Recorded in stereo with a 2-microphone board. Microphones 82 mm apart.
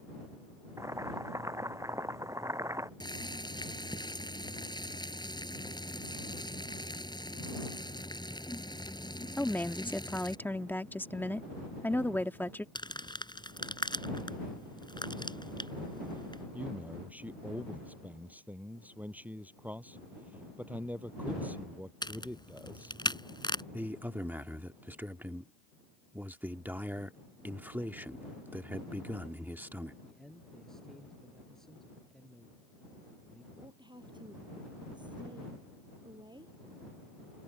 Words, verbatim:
Oh, Mamsie, said Polly, turning back just a minute. I know the way to Fletcher. You know, she always bangs things when she is cross, but I never could see what good it does. The other matter that disturbed him was the dire inflation that had begun in his stomach. And they esteemed beneficent and noble. We won't have to stay away?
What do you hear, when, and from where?
0.8 s boiling: 35° right (ahead or behind)
3.0 s boiling: 60° left (ahead or behind)
9.4 s a woman speaking: 25° left (ahead or behind)
12.8 s crumpling: 60° left (ahead or behind)
16.5 s a man speaking: 20° right (ahead or behind)
22.0 s a crack: 60° left (ahead or behind)
23.7 s a man speaking: 20° right (ahead or behind)
30.0 s a man speaking: 5° left (ahead or behind)
33.5 s a woman speaking: 65° right (ahead or behind)